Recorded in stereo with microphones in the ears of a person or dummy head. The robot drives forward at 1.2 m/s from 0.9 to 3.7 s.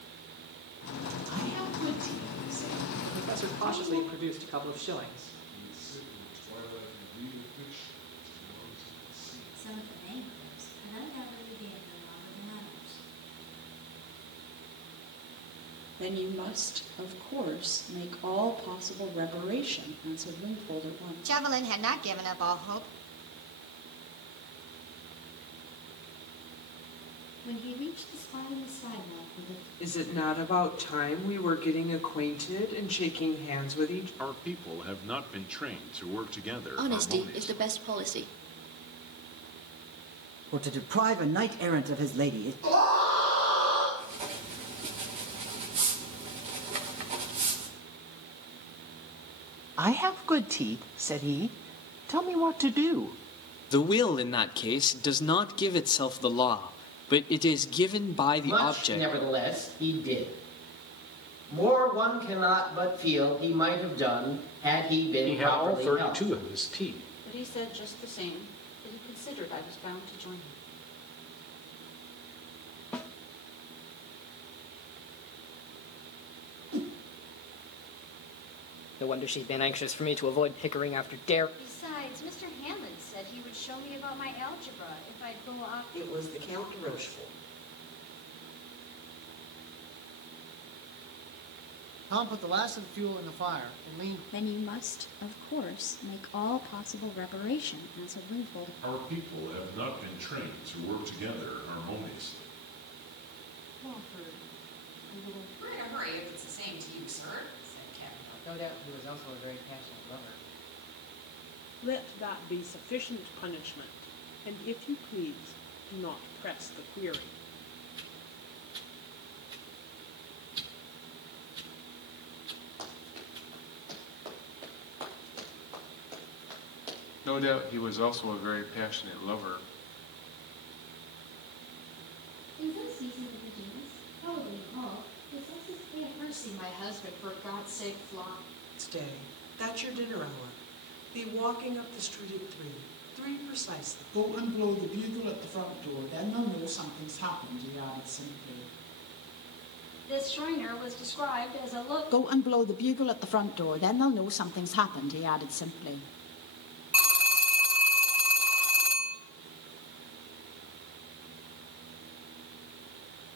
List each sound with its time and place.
1.3 s a woman speaking: 45° right (ahead or behind), 8.5 m; by 4.0 s 35° right (ahead or behind), 11 m
3.0 s a man speaking: 85° right, 1.4 m; by 5.3 s 65° right (ahead or behind), 1.6 m
5.5 s a man speaking: 50° right (ahead or behind), 6 m
9.6 s a woman speaking: 85° right, 6.5 m
16.0 s a woman speaking: 50° right (ahead or behind), 1.7 m
21.2 s a woman speaking: 80° right, 1.0 m
27.4 s a woman speaking: 45° left (ahead or behind), 6 m
29.8 s a woman speaking: 45° left (ahead or behind), 2 m
34.2 s a man speaking: 10° right (ahead or behind), 1.1 m
36.8 s a woman speaking: 50° right (ahead or behind), 1.0 m
40.5 s a man speaking: 55° right (ahead or behind), 0.7 m
42.6 s a scream: 80° right, 5.5 m
44.0 s writing: 40° right (ahead or behind), 1.5 m
49.8 s a woman speaking: 10° right (ahead or behind), 0.6 m
53.7 s a man speaking: 20° left (ahead or behind), 0.6 m
58.4 s a man speaking: 15° right (ahead or behind), 8 m
65.3 s a man speaking: 5° left (ahead or behind), 1.7 m
67.2 s a woman speaking: 40° left (ahead or behind), 2.5 m
72.9 s a snare drum: 15° left (ahead or behind), 0.9 m
76.7 s a whoosh: 60° right (ahead or behind), 1.4 m
79.0 s a man speaking: 40° left (ahead or behind), 0.6 m
81.6 s a woman speaking: 50° left (ahead or behind), 3.5 m
85.9 s a woman speaking: 30° left (ahead or behind), 8 m
92.1 s a man speaking: 55° right (ahead or behind), 1.0 m
94.3 s a woman speaking: 55° left (ahead or behind), 0.6 m
98.8 s a man speaking: 60° right (ahead or behind), 4.5 m
103.8 s a woman speaking: 5° right (ahead or behind), 3.5 m
105.6 s a woman speaking: 75° right (ahead or behind), 10 m
108.4 s a man speaking: 30° left (ahead or behind), 3 m
111.8 s a woman speaking: 50° left (ahead or behind), 0.8 m
117.1 s a whoosh: 25° right (ahead or behind), 0.7 m
122.8 s running footsteps: 35° right (ahead or behind), 5 m; by 127.0 s 10° right (ahead or behind), 2.5 m
127.2 s a man speaking: 75° left (ahead or behind), 1.4 m
132.6 s a woman speaking: 50° right (ahead or behind), 7 m
136.2 s a woman speaking: 5° left (ahead or behind), 4.5 m
138.8 s a woman speaking: 85° right, 3 m
144.1 s a woman speaking: 55° right (ahead or behind), 6 m
150.1 s a woman speaking: centre (ahead or behind), 5.5 m
152.1 s a woman speaking: 70° left (ahead or behind), 0.9 m
156.9 s a phone ringing: 15° right (ahead or behind), 2.5 m